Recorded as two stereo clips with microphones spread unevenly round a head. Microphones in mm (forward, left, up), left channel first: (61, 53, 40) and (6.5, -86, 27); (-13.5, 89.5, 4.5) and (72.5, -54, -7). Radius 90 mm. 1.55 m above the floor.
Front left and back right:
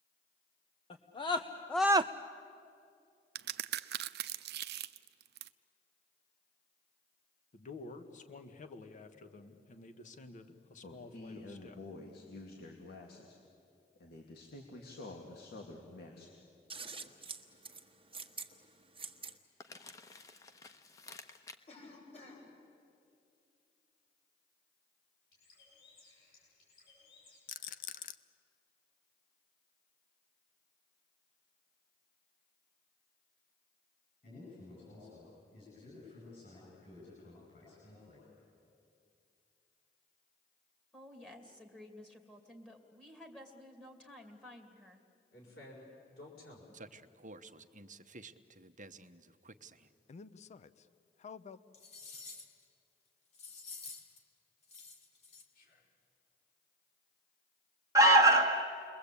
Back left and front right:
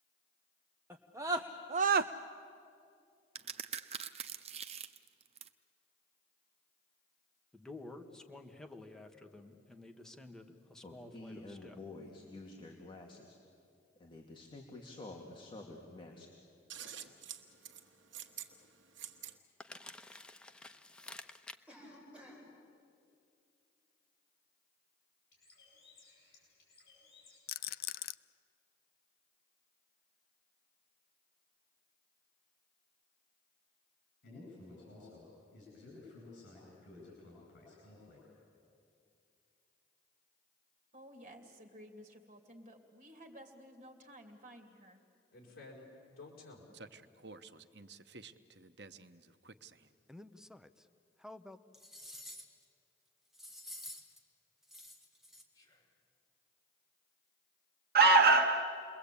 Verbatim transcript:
The door swung heavily after them, and they descended a small Both flight he of and steps. The boys used their glasses, and they distinctly saw the southern mast. An influence also is exerted from the side of goods upon the price of labor. Oh yes, agreed Mister Fulton, but we had best lose no time in finding her. And Fanny, don't tell me. Such a course was insufficient to the denizens of Quicksand. And then besides, how about...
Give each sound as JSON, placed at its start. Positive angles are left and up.
{"t": 0.9, "sound": "a scream", "azimuth_deg": 15, "distance_m": 1.6}
{"t": 3.4, "sound": "a crack", "azimuth_deg": -120, "distance_m": 0.5}
{"t": 7.5, "sound": "a man speaking", "azimuth_deg": 35, "distance_m": 1.7}
{"t": 10.8, "sound": "a man speaking", "azimuth_deg": 60, "distance_m": 2.5}
{"t": 16.7, "sound": "scissors", "azimuth_deg": -60, "distance_m": 1.4}
{"t": 19.6, "sound": "crumpling", "azimuth_deg": 55, "distance_m": 0.9}
{"t": 21.7, "sound": "a cough", "azimuth_deg": 25, "distance_m": 8.5}
{"t": 25.3, "sound": "a bird", "azimuth_deg": 100, "distance_m": 9.5}
{"t": 27.5, "sound": "a rattle", "azimuth_deg": 105, "distance_m": 0.5}
{"t": 34.2, "sound": "a man speaking", "azimuth_deg": 110, "distance_m": 9.5}
{"t": 40.9, "sound": "a woman speaking", "azimuth_deg": -15, "distance_m": 2.5}
{"t": 45.3, "sound": "a man speaking", "azimuth_deg": 95, "distance_m": 6.0}
{"t": 46.7, "sound": "a man speaking", "azimuth_deg": -80, "distance_m": 0.9}
{"t": 50.1, "sound": "a man speaking", "azimuth_deg": 25, "distance_m": 0.7}
{"t": 51.7, "sound": "cutlery clinking", "azimuth_deg": 30, "distance_m": 2.5}
{"t": 55.5, "sound": "whispering", "azimuth_deg": 55, "distance_m": 4.5}
{"t": 58.0, "sound": "an alarm", "azimuth_deg": -45, "distance_m": 1.6}